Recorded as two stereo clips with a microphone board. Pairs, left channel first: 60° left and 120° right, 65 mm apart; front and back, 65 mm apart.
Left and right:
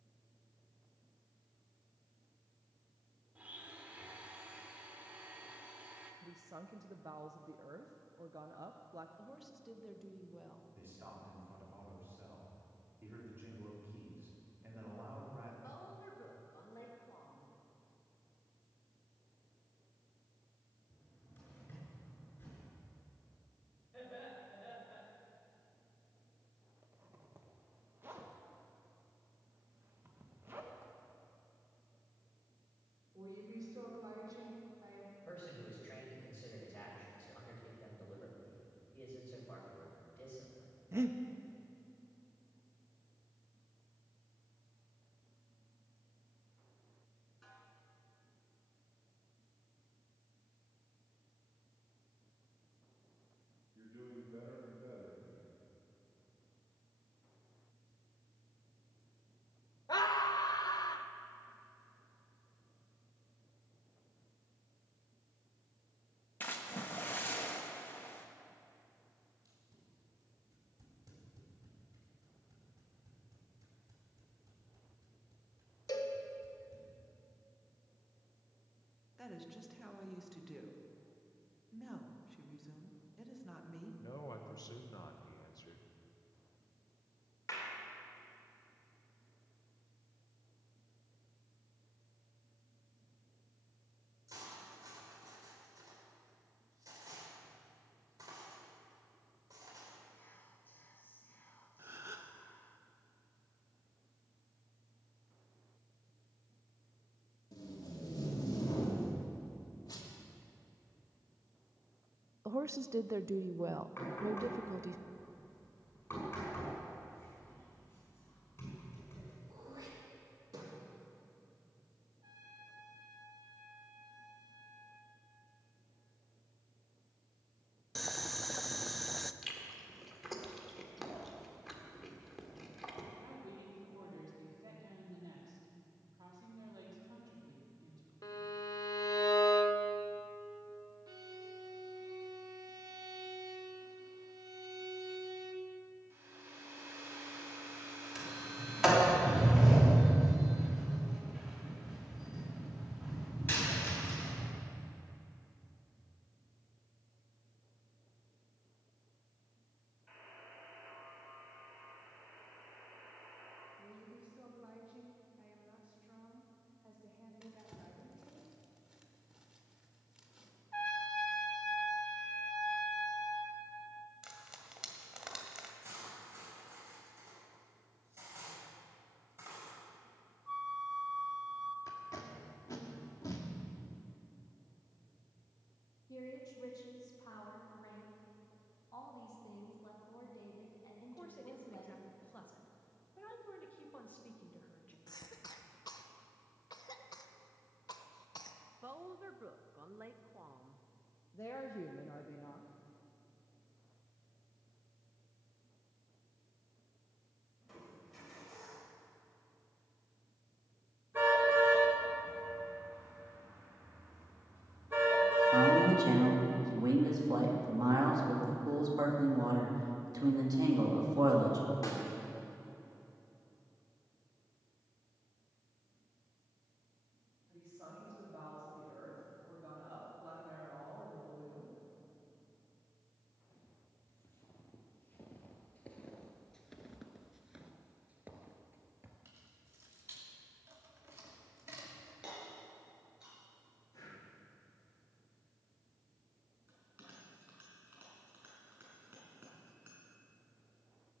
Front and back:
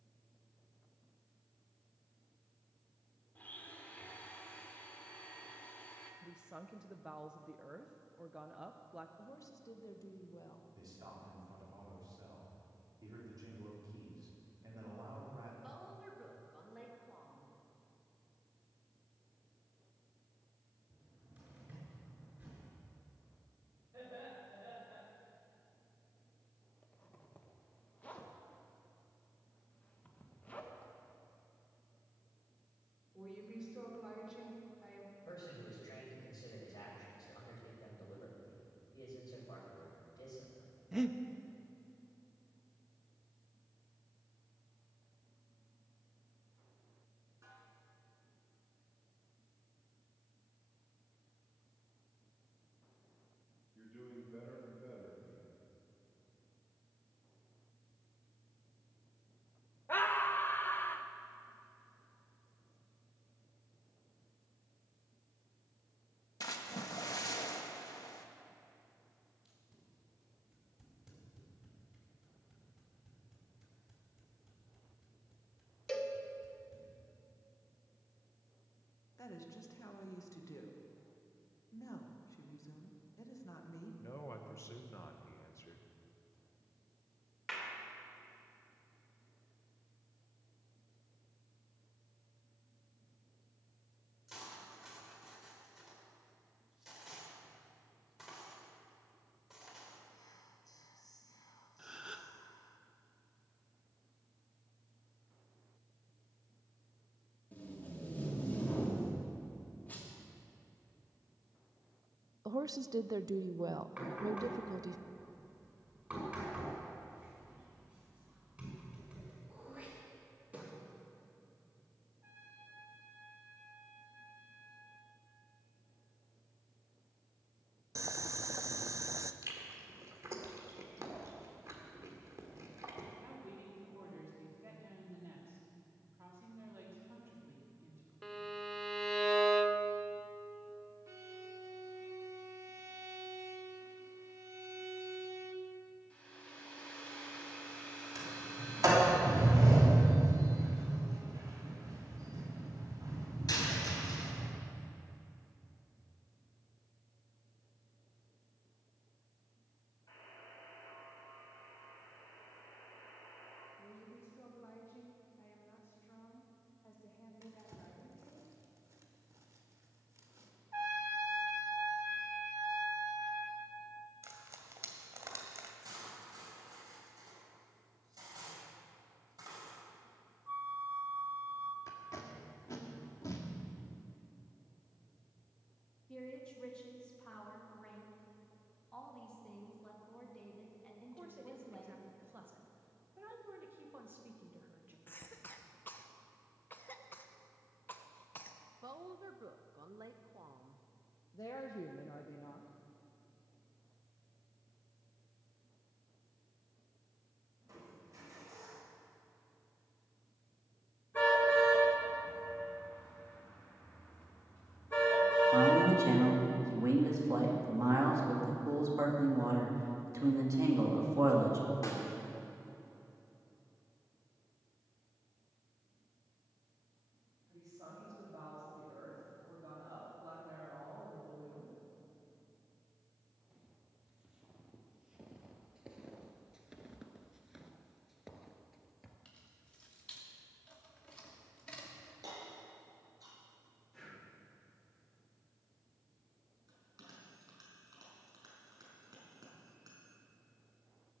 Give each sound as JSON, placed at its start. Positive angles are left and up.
{"t": 3.4, "sound": "a blender", "azimuth_deg": -60, "distance_m": 1.6}
{"t": 6.2, "sound": "a woman speaking", "azimuth_deg": -105, "distance_m": 0.6}
{"t": 9.2, "sound": "a woman speaking", "azimuth_deg": -30, "distance_m": 1.2}
{"t": 10.8, "sound": "a man speaking", "azimuth_deg": -175, "distance_m": 4.0}
{"t": 15.6, "sound": "a woman speaking", "azimuth_deg": 100, "distance_m": 2.5}
{"t": 20.9, "sound": "a cupboard door", "azimuth_deg": 120, "distance_m": 6.5}
{"t": 23.9, "sound": "laughter", "azimuth_deg": 150, "distance_m": 7.0}
{"t": 26.8, "sound": "a zipper", "azimuth_deg": -65, "distance_m": 1.4}
{"t": 33.1, "sound": "a woman speaking", "azimuth_deg": -100, "distance_m": 4.0}
{"t": 35.2, "sound": "a man speaking", "azimuth_deg": -10, "distance_m": 5.5}
{"t": 40.9, "sound": "breathing", "azimuth_deg": -100, "distance_m": 0.9}
{"t": 47.4, "sound": "a snare drum", "azimuth_deg": 145, "distance_m": 4.5}
{"t": 53.8, "sound": "a man speaking", "azimuth_deg": -95, "distance_m": 2.5}
{"t": 59.9, "sound": "a scream", "azimuth_deg": 60, "distance_m": 0.7}
{"t": 66.4, "sound": "a splash", "azimuth_deg": 5, "distance_m": 1.2}
{"t": 69.5, "sound": "tape being pulled", "azimuth_deg": -95, "distance_m": 5.0}
{"t": 75.9, "sound": "a cowbell", "azimuth_deg": 80, "distance_m": 1.4}
{"t": 79.2, "sound": "a woman speaking", "azimuth_deg": -35, "distance_m": 1.5}
{"t": 84.0, "sound": "a man speaking", "azimuth_deg": 45, "distance_m": 1.1}
{"t": 87.5, "sound": "a clap", "azimuth_deg": 90, "distance_m": 3.5}
{"t": 94.3, "sound": "cutlery clinking", "azimuth_deg": -95, "distance_m": 4.0}
{"t": 100.1, "sound": "whispering", "azimuth_deg": 0, "distance_m": 0.7}
{"t": 101.8, "sound": "a gasp", "azimuth_deg": -105, "distance_m": 0.8}
{"t": 107.5, "sound": "tape being pulled", "azimuth_deg": 65, "distance_m": 2.5}
{"t": 112.5, "sound": "a woman speaking", "azimuth_deg": -160, "distance_m": 0.5}
{"t": 114.0, "sound": "knocking", "azimuth_deg": 110, "distance_m": 6.0}
{"t": 119.5, "sound": "throat clearing", "azimuth_deg": -110, "distance_m": 3.5}
{"t": 122.2, "sound": "a trumpet", "azimuth_deg": -125, "distance_m": 3.0}
{"t": 128.0, "sound": "boiling", "azimuth_deg": 150, "distance_m": 0.5}
{"t": 129.4, "sound": "chewing", "azimuth_deg": 150, "distance_m": 2.0}
{"t": 133.1, "sound": "a woman speaking", "azimuth_deg": -130, "distance_m": 3.0}
{"t": 138.2, "sound": "a violin", "azimuth_deg": 85, "distance_m": 0.7}
{"t": 141.1, "sound": "a violin", "azimuth_deg": -135, "distance_m": 0.9}
{"t": 146.1, "sound": "a hair dryer", "azimuth_deg": -70, "distance_m": 2.5}
{"t": 148.2, "sound": "a sliding door", "azimuth_deg": 155, "distance_m": 3.5}
{"t": 153.5, "sound": "a dropped coin", "azimuth_deg": 0, "distance_m": 4.0}
{"t": 160.1, "sound": "a buzzer", "azimuth_deg": -25, "distance_m": 6.0}
{"t": 163.8, "sound": "a woman speaking", "azimuth_deg": -50, "distance_m": 2.0}
{"t": 167.4, "sound": "a drawer", "azimuth_deg": 165, "distance_m": 1.7}
{"t": 170.7, "sound": "a trumpet", "azimuth_deg": 130, "distance_m": 2.5}
{"t": 174.2, "sound": "frying", "azimuth_deg": 165, "distance_m": 1.8}
{"t": 175.8, "sound": "cutlery clinking", "azimuth_deg": -170, "distance_m": 5.5}
{"t": 180.5, "sound": "a flute", "azimuth_deg": 155, "distance_m": 0.6}
{"t": 181.9, "sound": "tape being pulled", "azimuth_deg": 30, "distance_m": 1.9}
{"t": 186.1, "sound": "a woman speaking", "azimuth_deg": 75, "distance_m": 3.0}
{"t": 191.1, "sound": "a woman speaking", "azimuth_deg": 125, "distance_m": 1.7}
{"t": 195.1, "sound": "a cough", "azimuth_deg": 60, "distance_m": 0.9}
{"t": 198.8, "sound": "a woman speaking", "azimuth_deg": 180, "distance_m": 0.5}
{"t": 201.3, "sound": "a woman speaking", "azimuth_deg": 20, "distance_m": 0.7}
{"t": 207.6, "sound": "crushing", "azimuth_deg": 150, "distance_m": 6.0}
{"t": 211.1, "sound": "a car horn", "azimuth_deg": -60, "distance_m": 6.0}
{"t": 215.5, "sound": "a man speaking", "azimuth_deg": -140, "distance_m": 2.5}
{"t": 221.8, "sound": "a snare drum", "azimuth_deg": 30, "distance_m": 2.5}
{"t": 227.5, "sound": "a woman speaking", "azimuth_deg": 175, "distance_m": 4.0}
{"t": 233.5, "sound": "footsteps", "azimuth_deg": 105, "distance_m": 3.0}
{"t": 239.2, "sound": "keys jangling", "azimuth_deg": -70, "distance_m": 2.5}
{"t": 242.2, "sound": "hammering", "azimuth_deg": 165, "distance_m": 6.5}
{"t": 243.9, "sound": "breathing", "azimuth_deg": 85, "distance_m": 3.0}
{"t": 246.7, "sound": "a bell", "azimuth_deg": -175, "distance_m": 4.5}